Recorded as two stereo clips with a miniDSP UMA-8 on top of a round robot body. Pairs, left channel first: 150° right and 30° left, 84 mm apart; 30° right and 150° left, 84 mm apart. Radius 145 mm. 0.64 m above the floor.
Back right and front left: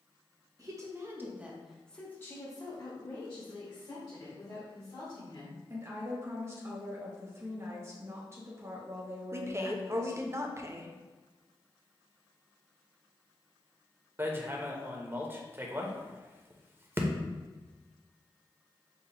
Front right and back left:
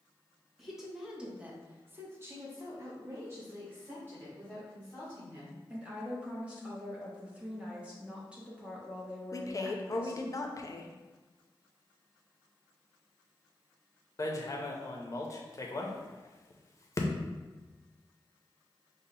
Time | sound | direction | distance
0.6 | a woman speaking | 60° left | 1.2 m
5.7 | a woman speaking | 75° left | 0.8 m
9.3 | a woman speaking | 10° right | 0.6 m
14.2 | hammering | 15° right | 0.7 m